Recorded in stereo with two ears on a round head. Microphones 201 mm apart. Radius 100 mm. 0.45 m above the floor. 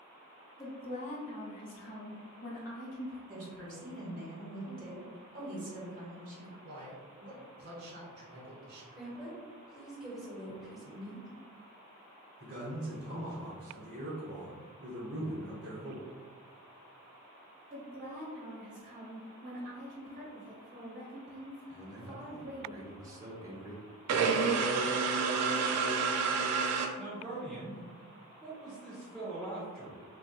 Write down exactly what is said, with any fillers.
The glad hour has come when I can. There's Percy and Nan and little Dick. Oh, he's still coming, she replied. The bloodshot tribal bishop. Grandpa, please give us a little piece of meat. The guns and tomahawks of the Iroquois were the ruin of their hope. The glad hour has come when I can part with it for a recompense far greater. It was so angry. Now, Guardian, what was this fellow after?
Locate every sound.
0.6 s a woman speaking: 15° left (ahead or behind), 0.7 m; by 3.2 s 50° left (ahead or behind), 2 m
3.3 s a woman speaking: 40° right (ahead or behind), 1.7 m
6.6 s a man speaking: 45° right (ahead or behind), 1.6 m
8.9 s a woman speaking: centre (ahead or behind), 1.6 m
12.4 s a man speaking: 45° right (ahead or behind), 1.6 m
17.7 s a woman speaking: 40° right (ahead or behind), 1.3 m
21.7 s a man speaking: 15° right (ahead or behind), 0.8 m
24.1 s a blender: 75° right (ahead or behind), 0.5 m
27.0 s a man speaking: centre (ahead or behind), 1.1 m